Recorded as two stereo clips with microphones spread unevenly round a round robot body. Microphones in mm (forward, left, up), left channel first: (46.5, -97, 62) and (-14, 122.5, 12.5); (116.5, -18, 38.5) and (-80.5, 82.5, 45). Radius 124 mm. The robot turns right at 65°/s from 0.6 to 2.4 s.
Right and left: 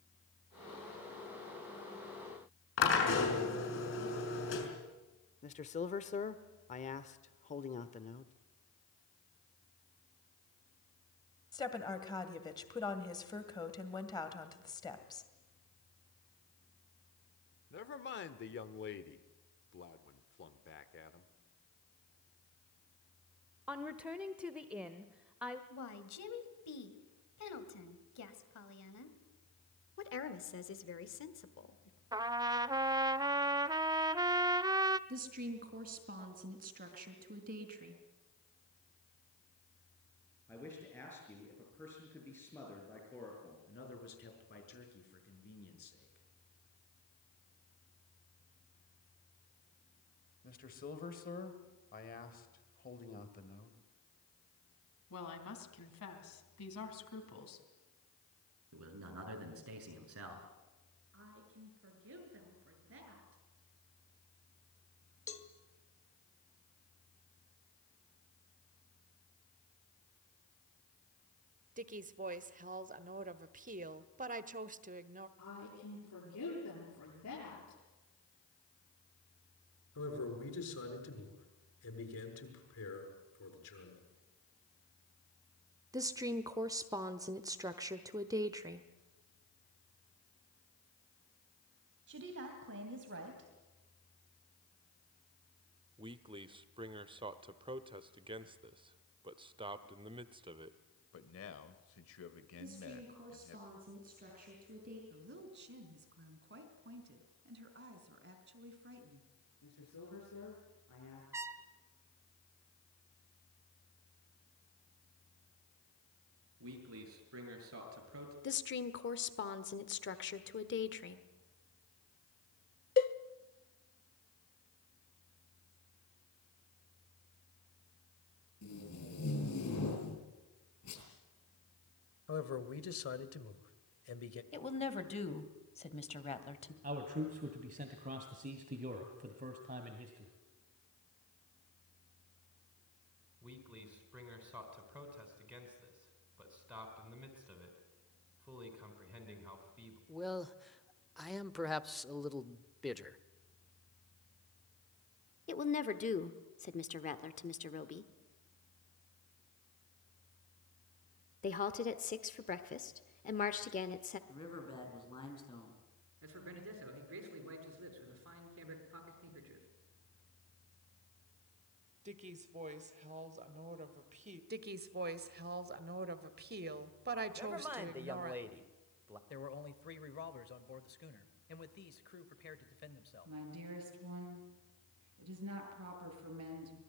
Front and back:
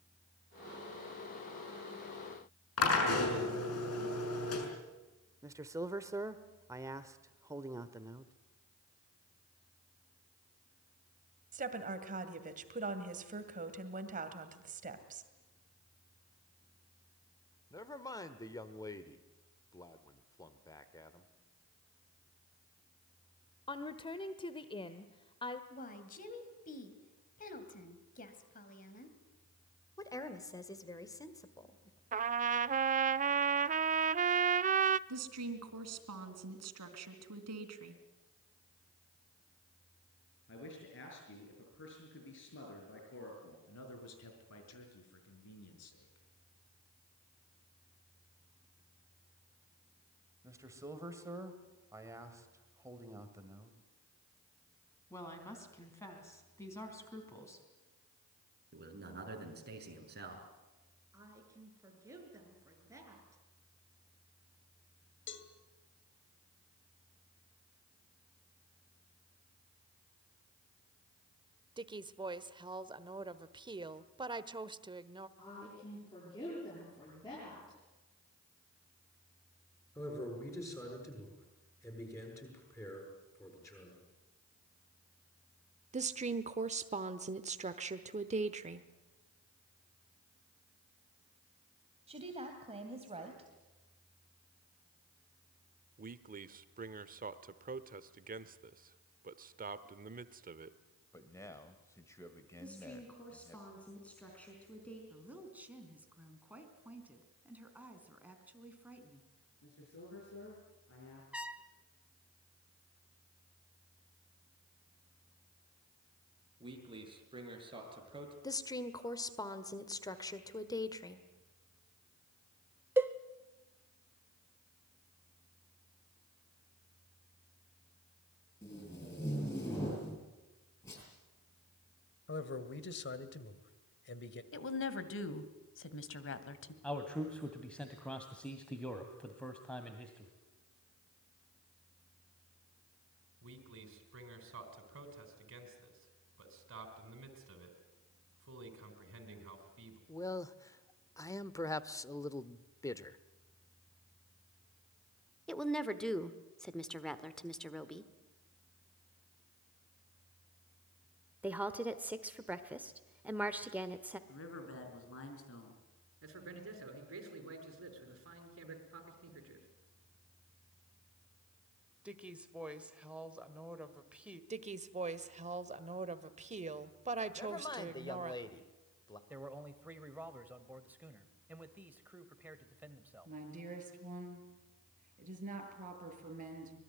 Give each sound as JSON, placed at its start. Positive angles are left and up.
{"t": 2.8, "sound": "a drill", "azimuth_deg": -40, "distance_m": 6.0}
{"t": 5.4, "sound": "a man speaking", "azimuth_deg": -135, "distance_m": 1.0}
{"t": 11.5, "sound": "a woman speaking", "azimuth_deg": -155, "distance_m": 2.5}
{"t": 17.7, "sound": "a man speaking", "azimuth_deg": -90, "distance_m": 1.3}
{"t": 23.7, "sound": "a woman speaking", "azimuth_deg": 35, "distance_m": 1.1}
{"t": 25.7, "sound": "a woman speaking", "azimuth_deg": -80, "distance_m": 2.5}
{"t": 30.0, "sound": "a woman speaking", "azimuth_deg": -95, "distance_m": 1.9}
{"t": 32.1, "sound": "a trumpet", "azimuth_deg": 135, "distance_m": 0.5}
{"t": 35.1, "sound": "a woman speaking", "azimuth_deg": 155, "distance_m": 3.5}
{"t": 40.5, "sound": "a man speaking", "azimuth_deg": 5, "distance_m": 6.0}
{"t": 43.7, "sound": "a man speaking", "azimuth_deg": -25, "distance_m": 5.5}
{"t": 50.4, "sound": "a man speaking", "azimuth_deg": -130, "distance_m": 2.5}
{"t": 55.1, "sound": "a woman speaking", "azimuth_deg": -105, "distance_m": 4.0}
{"t": 58.7, "sound": "a man speaking", "azimuth_deg": 110, "distance_m": 6.0}
{"t": 61.1, "sound": "a woman speaking", "azimuth_deg": 75, "distance_m": 7.0}
{"t": 65.3, "sound": "a cowbell", "azimuth_deg": -10, "distance_m": 2.5}
{"t": 71.8, "sound": "a woman speaking", "azimuth_deg": 90, "distance_m": 1.2}
{"t": 75.4, "sound": "a woman speaking", "azimuth_deg": -100, "distance_m": 8.0}
{"t": 80.0, "sound": "a man speaking", "azimuth_deg": -105, "distance_m": 7.0}
{"t": 85.9, "sound": "a woman speaking", "azimuth_deg": 135, "distance_m": 1.1}
{"t": 92.1, "sound": "a woman speaking", "azimuth_deg": 90, "distance_m": 2.5}
{"t": 96.0, "sound": "a man speaking", "azimuth_deg": 135, "distance_m": 1.1}
{"t": 101.1, "sound": "a man speaking", "azimuth_deg": -105, "distance_m": 1.6}
{"t": 102.6, "sound": "a woman speaking", "azimuth_deg": 55, "distance_m": 5.0}
{"t": 105.1, "sound": "a woman speaking", "azimuth_deg": 70, "distance_m": 4.0}
{"t": 109.6, "sound": "a man speaking", "azimuth_deg": -60, "distance_m": 6.5}
{"t": 111.3, "sound": "a trumpet", "azimuth_deg": 70, "distance_m": 1.3}
{"t": 116.6, "sound": "a man speaking", "azimuth_deg": 85, "distance_m": 6.5}
{"t": 118.4, "sound": "a woman speaking", "azimuth_deg": -90, "distance_m": 1.7}
{"t": 123.0, "sound": "a cowbell", "azimuth_deg": -125, "distance_m": 0.9}
{"t": 128.6, "sound": "tape being pulled", "azimuth_deg": -105, "distance_m": 8.5}
{"t": 132.3, "sound": "a man speaking", "azimuth_deg": -55, "distance_m": 1.7}
{"t": 134.5, "sound": "a woman speaking", "azimuth_deg": -10, "distance_m": 2.0}
{"t": 136.8, "sound": "a man speaking", "azimuth_deg": 55, "distance_m": 2.0}
{"t": 143.4, "sound": "a man speaking", "azimuth_deg": -175, "distance_m": 3.5}
{"t": 150.1, "sound": "a man speaking", "azimuth_deg": 35, "distance_m": 1.0}
{"t": 155.5, "sound": "a woman speaking", "azimuth_deg": -105, "distance_m": 1.3}
{"t": 161.4, "sound": "a woman speaking", "azimuth_deg": -125, "distance_m": 1.1}
{"t": 164.3, "sound": "a man speaking", "azimuth_deg": -5, "distance_m": 5.0}
{"t": 166.2, "sound": "a man speaking", "azimuth_deg": 130, "distance_m": 6.0}
{"t": 172.1, "sound": "a woman speaking", "azimuth_deg": 70, "distance_m": 1.9}
{"t": 174.5, "sound": "a woman speaking", "azimuth_deg": 100, "distance_m": 1.5}
{"t": 177.3, "sound": "a man speaking", "azimuth_deg": 40, "distance_m": 2.0}
{"t": 179.3, "sound": "a man speaking", "azimuth_deg": -125, "distance_m": 1.6}
{"t": 183.2, "sound": "a woman speaking", "azimuth_deg": 100, "distance_m": 6.5}